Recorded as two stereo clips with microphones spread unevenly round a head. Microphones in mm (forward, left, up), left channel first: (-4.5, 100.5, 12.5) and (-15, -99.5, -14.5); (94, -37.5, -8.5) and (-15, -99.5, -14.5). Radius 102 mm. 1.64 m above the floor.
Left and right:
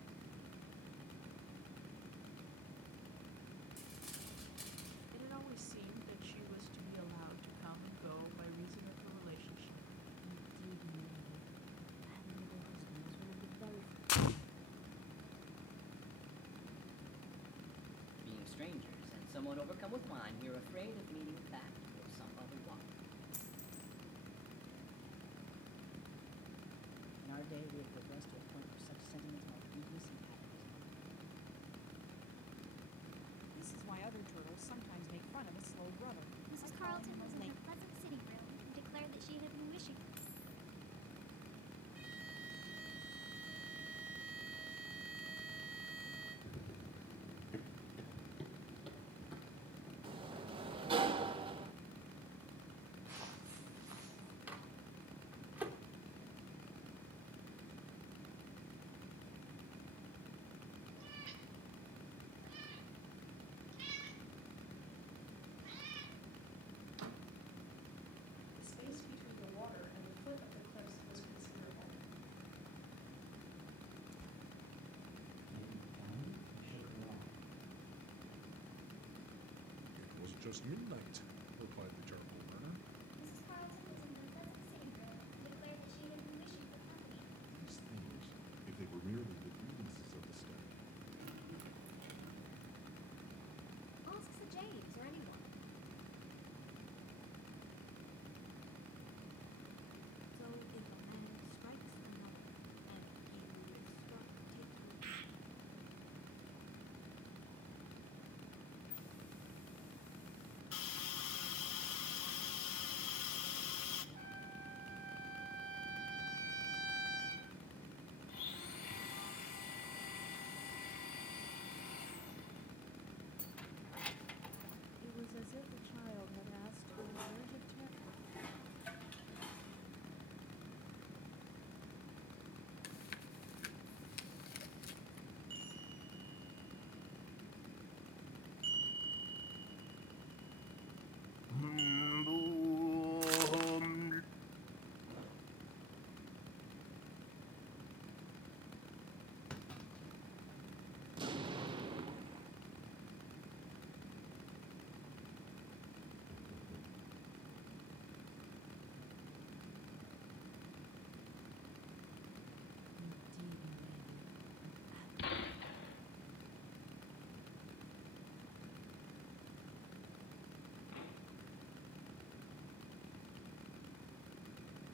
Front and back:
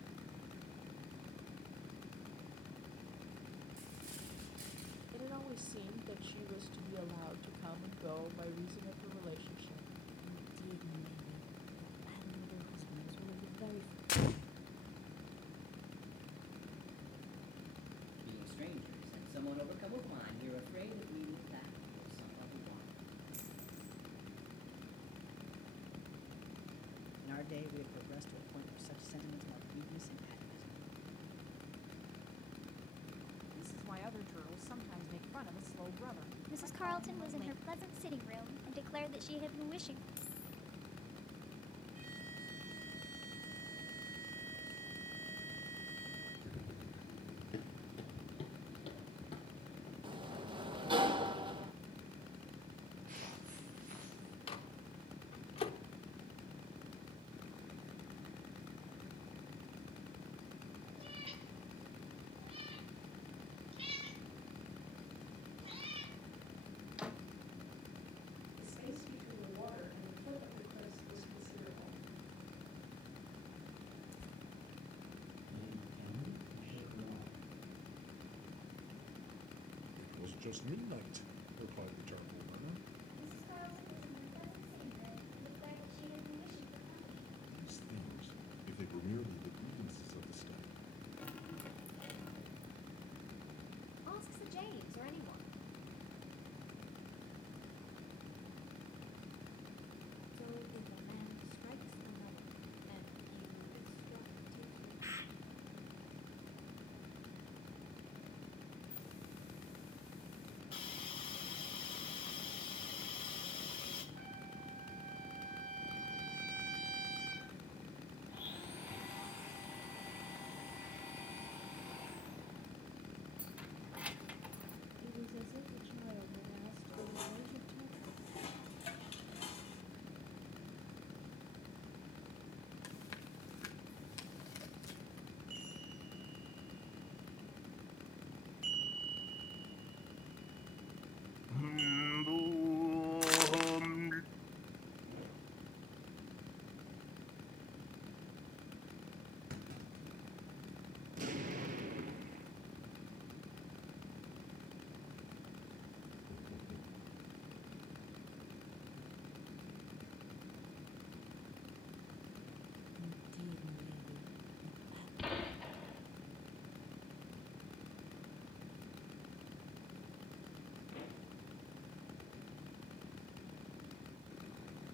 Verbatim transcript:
It had always seemed that she was to be allowed to come and go by reason of her relationship. Indeed, Milady. I knew her husband was one of the very Being strangers and somewhat overcome with wine, we are afraid of meeting back with some other one. In our day, we have progressed to a point where such sentiments are weakness and patterns. This is why other turtles sometimes make fun of a slow brother. Missus Carlton was in her pleasant sitting room and declared that she had been wishing. Just midnight, replied the charcoal burner. Missus Carlton was in her pleasant sitting room and declared that she had been wishing for company. These things, if they were merely the grievances of the stone. Ask Sir James or anyone. So if a man strikes another, and he is struck to as if a child had asked for a larger turtle.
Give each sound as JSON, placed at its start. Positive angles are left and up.
{"t": 3.8, "sound": "crumpling", "azimuth_deg": 175, "distance_m": 7.5}
{"t": 5.1, "sound": "a woman speaking", "azimuth_deg": -100, "distance_m": 1.4}
{"t": 10.2, "sound": "a woman speaking", "azimuth_deg": -5, "distance_m": 1.0}
{"t": 14.1, "sound": "a gunshot", "azimuth_deg": 65, "distance_m": 0.5}
{"t": 18.2, "sound": "a man speaking", "azimuth_deg": 170, "distance_m": 3.0}
{"t": 23.3, "sound": "a dropped coin", "azimuth_deg": 160, "distance_m": 7.0}
{"t": 27.2, "sound": "a man speaking", "azimuth_deg": 20, "distance_m": 1.4}
{"t": 33.5, "sound": "a woman speaking", "azimuth_deg": 120, "distance_m": 0.7}
{"t": 36.5, "sound": "a woman speaking", "azimuth_deg": -65, "distance_m": 0.8}
{"t": 40.2, "sound": "a dropped coin", "azimuth_deg": 20, "distance_m": 1.5}
{"t": 42.0, "sound": "a violin", "azimuth_deg": 180, "distance_m": 4.0}
{"t": 46.5, "sound": "running footsteps", "azimuth_deg": 85, "distance_m": 1.8}
{"t": 50.0, "sound": "a sliding door", "azimuth_deg": -155, "distance_m": 0.8}
{"t": 53.1, "sound": "footsteps", "azimuth_deg": -170, "distance_m": 6.5}
{"t": 54.5, "sound": "a microwave", "azimuth_deg": -5, "distance_m": 3.0}
{"t": 61.0, "sound": "a cat meowing", "azimuth_deg": -110, "distance_m": 6.0}
{"t": 67.0, "sound": "a door slam", "azimuth_deg": -70, "distance_m": 1.5}
{"t": 68.6, "sound": "a woman speaking", "azimuth_deg": 155, "distance_m": 10.0}
{"t": 74.1, "sound": "tearing paper", "azimuth_deg": 15, "distance_m": 1.0}
{"t": 75.5, "sound": "a man speaking", "azimuth_deg": -170, "distance_m": 9.5}
{"t": 80.0, "sound": "a man speaking", "azimuth_deg": -135, "distance_m": 1.2}
{"t": 83.2, "sound": "a woman speaking", "azimuth_deg": 150, "distance_m": 9.0}
{"t": 87.5, "sound": "a man speaking", "azimuth_deg": 0, "distance_m": 2.5}
{"t": 91.2, "sound": "dripping", "azimuth_deg": -50, "distance_m": 3.0}
{"t": 94.1, "sound": "a woman speaking", "azimuth_deg": 40, "distance_m": 0.9}
{"t": 100.3, "sound": "a woman speaking", "azimuth_deg": 60, "distance_m": 3.0}
{"t": 105.0, "sound": "a bird", "azimuth_deg": -85, "distance_m": 2.0}
{"t": 108.9, "sound": "a hiss", "azimuth_deg": 60, "distance_m": 1.9}
{"t": 110.7, "sound": "a hiss", "azimuth_deg": 90, "distance_m": 1.5}
{"t": 114.2, "sound": "a trumpet", "azimuth_deg": -145, "distance_m": 8.5}
{"t": 118.3, "sound": "a blender", "azimuth_deg": 130, "distance_m": 4.0}
{"t": 123.4, "sound": "keys jangling", "azimuth_deg": 140, "distance_m": 0.7}
{"t": 125.0, "sound": "a woman speaking", "azimuth_deg": 160, "distance_m": 1.3}
{"t": 126.9, "sound": "dishes clattering", "azimuth_deg": 10, "distance_m": 1.2}
{"t": 132.8, "sound": "chewing", "azimuth_deg": 90, "distance_m": 1.0}
{"t": 135.5, "sound": "a chime", "azimuth_deg": -160, "distance_m": 5.0}
{"t": 141.5, "sound": "singing", "azimuth_deg": 105, "distance_m": 0.6}
{"t": 143.2, "sound": "crumpling", "azimuth_deg": -65, "distance_m": 0.9}
{"t": 145.1, "sound": "a thud", "azimuth_deg": -160, "distance_m": 4.5}
{"t": 149.5, "sound": "a clunk", "azimuth_deg": 175, "distance_m": 1.3}
{"t": 151.1, "sound": "an explosion", "azimuth_deg": -160, "distance_m": 0.6}
{"t": 156.3, "sound": "knocking", "azimuth_deg": -10, "distance_m": 1.6}
{"t": 163.0, "sound": "a woman speaking", "azimuth_deg": -105, "distance_m": 1.3}
{"t": 165.2, "sound": "a gunshot", "azimuth_deg": 120, "distance_m": 2.0}
{"t": 170.9, "sound": "a pop", "azimuth_deg": 80, "distance_m": 2.5}